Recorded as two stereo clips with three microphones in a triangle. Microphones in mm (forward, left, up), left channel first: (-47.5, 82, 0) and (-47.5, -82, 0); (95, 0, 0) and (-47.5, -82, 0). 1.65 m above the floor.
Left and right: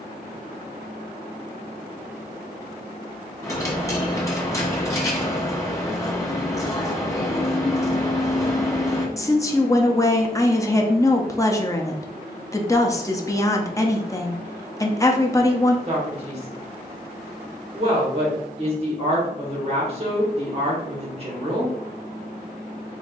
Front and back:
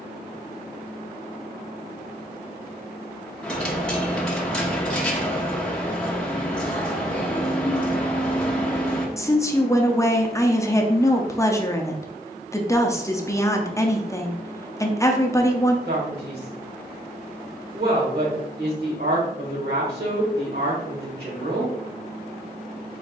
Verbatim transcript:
Since you went away, I have had no pleasure in it. The dust is beyond anything, and everybody wants... Socrates. Well, but is the ark of the rhapsode the ark of the general?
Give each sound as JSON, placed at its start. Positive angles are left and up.
{"t": 3.4, "sound": "a dropped coin", "azimuth_deg": 100, "distance_m": 0.9}
{"t": 9.2, "sound": "a woman speaking", "azimuth_deg": 60, "distance_m": 0.5}
{"t": 15.9, "sound": "a man speaking", "azimuth_deg": -145, "distance_m": 1.8}